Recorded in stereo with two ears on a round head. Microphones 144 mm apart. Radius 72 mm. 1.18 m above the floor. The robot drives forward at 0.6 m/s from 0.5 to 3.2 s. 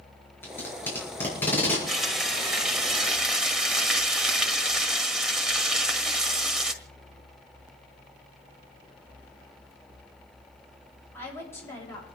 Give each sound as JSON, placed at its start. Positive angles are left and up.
{"t": 0.4, "sound": "tape being pulled", "side_deg": 15, "distance_m": 7.0}
{"t": 1.9, "sound": "frying", "side_deg": -5, "distance_m": 2.5}
{"t": 11.1, "sound": "a woman speaking", "side_deg": 15, "distance_m": 7.5}